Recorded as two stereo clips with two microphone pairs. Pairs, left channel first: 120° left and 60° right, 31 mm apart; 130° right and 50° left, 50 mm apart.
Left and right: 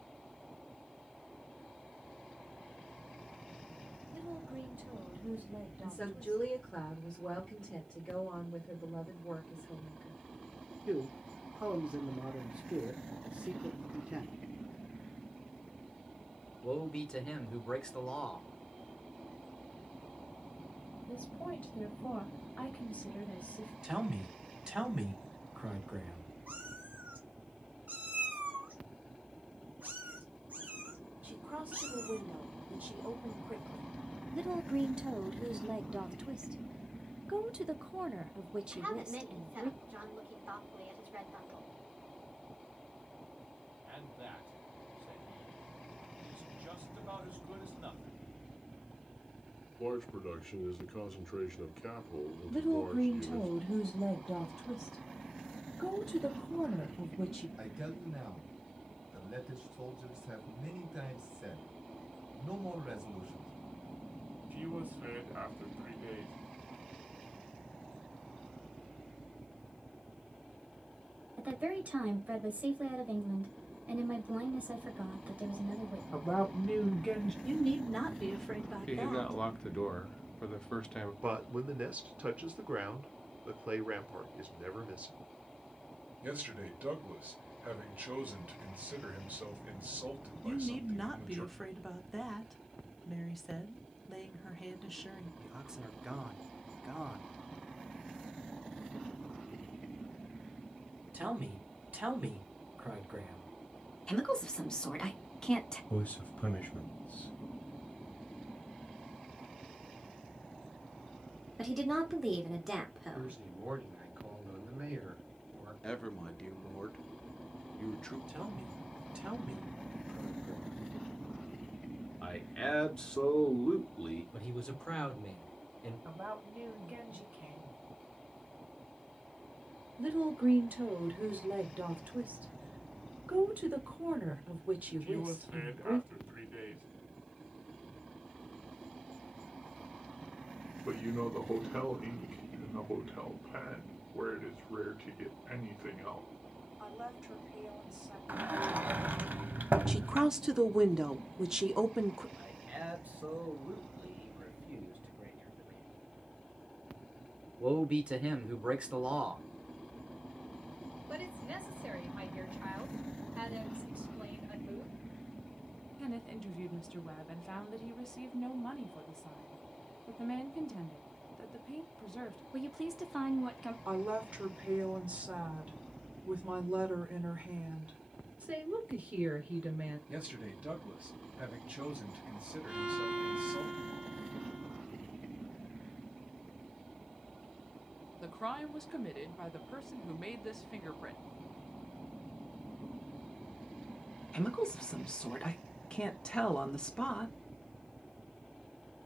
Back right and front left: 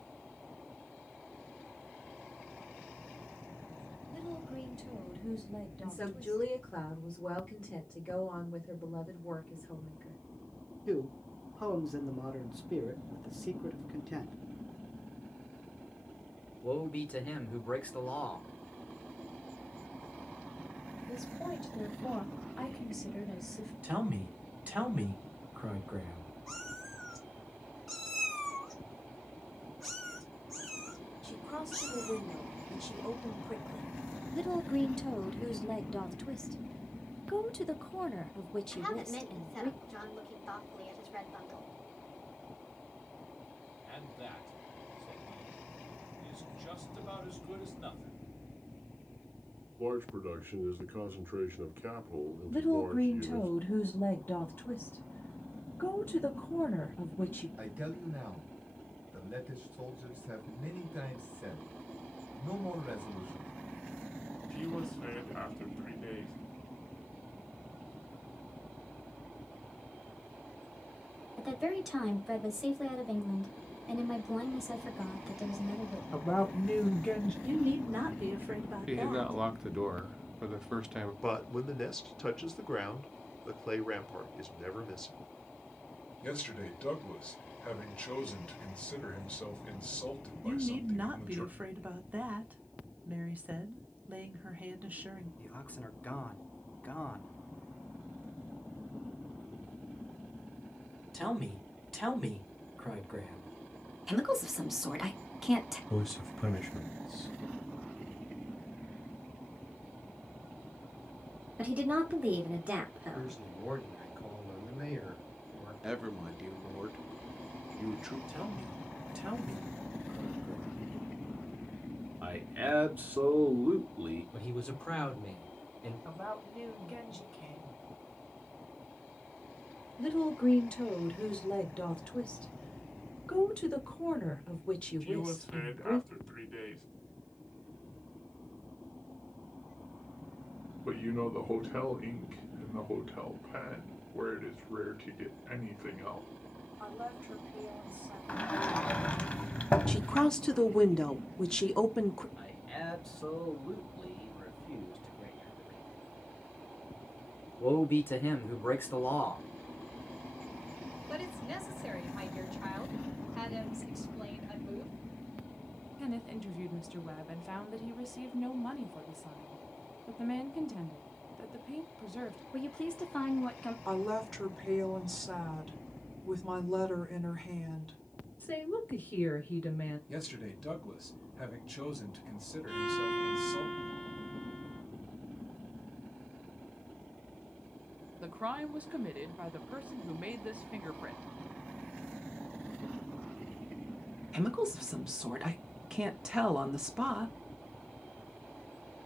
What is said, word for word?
Little green toad whose leg and so twisted. Julia Cloud was well content to go on with her beloved work as homemaker. two. Poems in the Modern Spirit, The Secret of Content. Woe be to him who breaks the law. This point, therefore, I considered as sufficient. Tell me, tell me, cried Graham. She crossed to the window, and she opened quickly. Little green toad whose leg doth twist, go to the corner of which you list. Have it meant, said Uncle John, looking thoughtfully at his red bundle. And that, said he, is just about as good as nothing. Large production is the concentration of capital into Little large green units. Toad whose leg doth twist, go to the corner of which you... I tell you now, the lettish soldiers have many times said, no more resolutions. Tea was fed after three days. At that very time, Fred was safely out of England, and in my blindness I forgot that there was another whip. About noon, Genji. You need not be afraid about he that. He did not lock the door for the first time. But when the nest touches the ground, the clay rampart is never missing. Yesterday, Douglas, having chosen to consider himself insulted by something... You need not be afraid about that, Mary said, laying her hand assuring. The oxen are gone, gone. Tell me, tell me, cried Graham. Chemicals of some sort, I can't... Voice of punishments. But he did not believe in a damp pill. Thursday morning I called on the mayor. Or ever, my dear lord. You true. Tell me, tell me, cried Graham. I absolutely... But he was a proud man, and... About noon, Genji came. Little green toad whose leg doth twist, go to the corner of which you list. He was fed after three days. But you know the hotel ink and the hotel pen, where it is rare to get anything else. I left her pale and silent. She crossed to the window, which she opened quickly. I absolutely refuse to grant her the ring. Woe be to him who breaks the law. But it's necessary, my dear child, Adams explained unmoved. Kenneth interviewed Mister Webb and found that he received no money for the sign, but the man contended that the paint preserved. Will you please define what com- I left her pale and sad, with my letter in her hand. Say, look here, he demanded. Yesterday, Douglas, having chosen to consider himself insulted. The crime was committed by the person who made this fingerprint. Chemicals of some sort? I can't tell on the spot.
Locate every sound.
4.1 s a woman speaking: 40° right, 2.5 m
5.8 s a woman speaking: 175° left, 1.7 m
10.9 s a man speaking: 35° right, 0.9 m
16.6 s a man speaking: straight behind, 1.3 m
21.1 s a woman speaking: 145° left, 2.5 m
23.8 s a man speaking: 5° right, 2.5 m
26.5 s a cat meowing: 35° right, 2.5 m
31.2 s a woman speaking: 40° right, 3 m
34.3 s a woman speaking: 60° right, 0.7 m
38.7 s a woman speaking: 45° right, 3 m
43.8 s a man speaking: 35° right, 3 m
49.8 s a man speaking: 40° left, 1.1 m
52.5 s a woman speaking: 145° right, 2 m
57.6 s a man speaking: 5° right, 2.5 m
64.5 s a woman speaking: 50° right, 1.9 m
71.4 s a woman speaking: 30° right, 2 m
76.1 s a woman speaking: straight behind, 0.9 m
77.4 s a woman speaking: 20° left, 1.7 m
78.9 s a man speaking: 110° left, 0.7 m
81.2 s a man speaking: 50° right, 1.1 m
86.2 s a man speaking: 65° right, 2.0 m
90.4 s a woman speaking: 35° left, 0.9 m
95.4 s a man speaking: 115° right, 0.9 m
101.1 s a man speaking: 40° right, 3 m
104.1 s a woman speaking: 125° left, 1.1 m
105.9 s a man speaking: 150° left, 2.5 m
111.6 s a woman speaking: 20° left, 1.3 m
113.1 s a man speaking: 40° right, 3 m
115.8 s a man speaking: 110° left, 0.7 m
118.3 s a man speaking: 15° right, 1.9 m
122.2 s a man speaking: 70° left, 1.0 m
124.3 s a man speaking: 170° left, 1.6 m
126.0 s a woman speaking: 40° right, 3.5 m
130.0 s a woman speaking: 65° right, 1.1 m
135.0 s a woman speaking: 45° right, 3 m
140.8 s a man speaking: 15° right, 1.3 m
146.8 s a woman speaking: 5° left, 3 m
148.3 s a sliding door: 65° right, 0.6 m
149.9 s a woman speaking: 80° right, 0.7 m
152.4 s a man speaking: 50° right, 2 m
157.6 s a man speaking: 105° right, 1.4 m
161.1 s a woman speaking: 30° right, 1.6 m
166.0 s a woman speaking: 150° left, 0.8 m
172.5 s a woman speaking: 135° right, 0.8 m
173.8 s a woman speaking: 40° right, 1.4 m
178.4 s a woman speaking: 85° right, 1.3 m
180.1 s a man speaking: 35° right, 2 m
182.7 s a violin: 20° right, 1.6 m
188.2 s a woman speaking: 50° left, 0.7 m
194.3 s a woman speaking: 110° left, 0.7 m